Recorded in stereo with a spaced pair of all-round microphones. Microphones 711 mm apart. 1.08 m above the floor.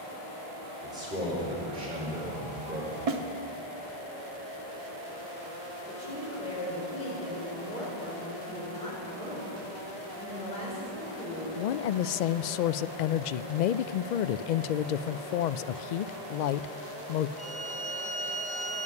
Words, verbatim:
It swelled to the crescendo abruptly. The chief player of the league and Northland did not know. In the last period, one and the same source of energy may be converted into the different forms of heat, light, motion.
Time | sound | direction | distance
0.8 | a man speaking | 5° right (ahead or behind) | 3.5 m
3.1 | a snare drum | 50° right (ahead or behind) | 0.9 m
5.9 | a woman speaking | 10° left (ahead or behind) | 4.5 m
11.6 | a woman speaking | 75° left (ahead or behind) | 0.5 m
17.4 | a violin | 50° left (ahead or behind) | 2.0 m